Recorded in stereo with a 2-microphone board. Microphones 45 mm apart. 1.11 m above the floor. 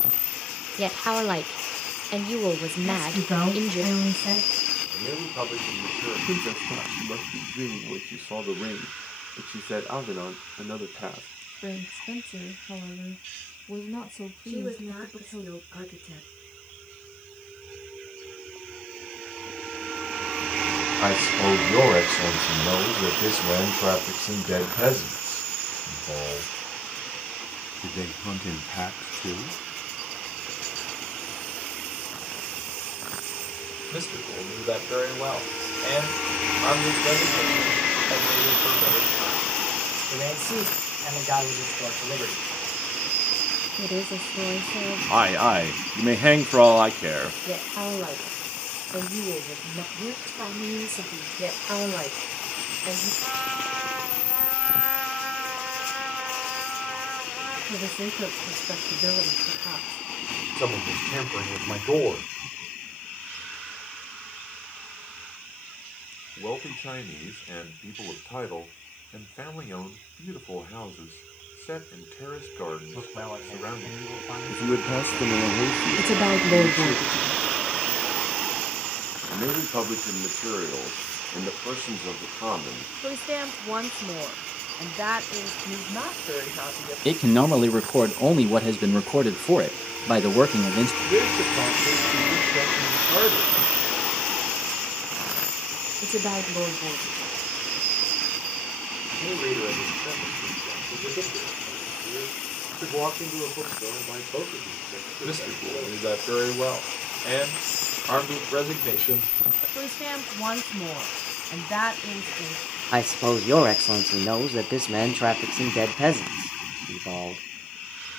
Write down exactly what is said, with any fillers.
Yet how alike. And Ewell was mad, injured. I only said. Mary probably didn't sure. Princess thought she must be dreaming when she saw the ring, but she set Algernon another task. Frank Spencer, however, was not so pleased. She was not a skilled architect. I suppose your excellency knows that this land traffics in dead peasants. Paul. Did they hunt in packs too? Mister Gould knew that very well, and, armed with resignation, had waited for another time. The man ceased, and the guy was restored to liberty. It is a story, sir. Aye, aye. You may hang for all I care. Yet how like it. And you will not worked by means of you. Yet how like it. And he... For the sake of respectability, perhaps. Someone was tampering with my door. Wealthy Chinese and people of title and family-owned beautiful houses set in terraced gardens Look well at surrounding you will find if you had passed them in a hayfield. It's about Lord Warburton. The new Republican materials in the persons of the common. So he stands once more, and that is he's not very happy. It can normally record only what has been recorded for it by the working of instruments. There's the conflict to which that can be harder. It's about Lord Warburton. No reader of his preface is a could walk into a bookstore and buy both of these things. Mister Gould knew that very well, and, armed with resignation, so he stands once more, and that is his... I suppose your excellency knows that this man traffics in dead peasants, he bawled.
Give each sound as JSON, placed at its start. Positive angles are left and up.
{"t": 0.8, "sound": "a woman speaking", "side_deg": -10, "distance_m": 0.8}
{"t": 2.8, "sound": "a woman speaking", "side_deg": -35, "distance_m": 6.5}
{"t": 4.9, "sound": "a man speaking", "side_deg": -25, "distance_m": 4.5}
{"t": 6.3, "sound": "a man speaking", "side_deg": -35, "distance_m": 1.5}
{"t": 11.6, "sound": "a woman speaking", "side_deg": 10, "distance_m": 1.3}
{"t": 14.4, "sound": "a woman speaking", "side_deg": -50, "distance_m": 8.0}
{"t": 21.0, "sound": "a man speaking", "side_deg": -35, "distance_m": 5.0}
{"t": 27.8, "sound": "a man speaking", "side_deg": 60, "distance_m": 1.3}
{"t": 33.9, "sound": "a man speaking", "side_deg": -10, "distance_m": 5.0}
{"t": 40.1, "sound": "a man speaking", "side_deg": -70, "distance_m": 4.0}
{"t": 43.8, "sound": "a woman speaking", "side_deg": -35, "distance_m": 0.7}
{"t": 45.1, "sound": "a man speaking", "side_deg": -35, "distance_m": 0.6}
{"t": 47.5, "sound": "a woman speaking", "side_deg": -60, "distance_m": 3.0}
{"t": 49.9, "sound": "a woman speaking", "side_deg": -60, "distance_m": 3.0}
{"t": 51.4, "sound": "a woman speaking", "side_deg": -45, "distance_m": 4.0}
{"t": 53.2, "sound": "a trumpet", "side_deg": -30, "distance_m": 5.5}
{"t": 57.7, "sound": "a woman speaking", "side_deg": -45, "distance_m": 2.0}
{"t": 60.6, "sound": "a man speaking", "side_deg": 10, "distance_m": 3.5}
{"t": 66.4, "sound": "a man speaking", "side_deg": 50, "distance_m": 2.0}
{"t": 72.9, "sound": "a man speaking", "side_deg": -15, "distance_m": 7.0}
{"t": 74.5, "sound": "a man speaking", "side_deg": 50, "distance_m": 0.7}
{"t": 76.0, "sound": "a woman speaking", "side_deg": -40, "distance_m": 0.8}
{"t": 79.3, "sound": "a man speaking", "side_deg": -45, "distance_m": 2.5}
{"t": 83.0, "sound": "a woman speaking", "side_deg": -35, "distance_m": 0.6}
{"t": 85.7, "sound": "a woman speaking", "side_deg": -25, "distance_m": 1.1}
{"t": 87.0, "sound": "a man speaking", "side_deg": 0, "distance_m": 0.6}
{"t": 91.0, "sound": "a man speaking", "side_deg": -60, "distance_m": 3.0}
{"t": 96.0, "sound": "a woman speaking", "side_deg": -75, "distance_m": 1.3}
{"t": 99.2, "sound": "a man speaking", "side_deg": -35, "distance_m": 3.5}
{"t": 105.2, "sound": "a man speaking", "side_deg": 5, "distance_m": 3.5}
{"t": 109.8, "sound": "a woman speaking", "side_deg": 25, "distance_m": 1.0}
{"t": 112.9, "sound": "a man speaking", "side_deg": -20, "distance_m": 0.7}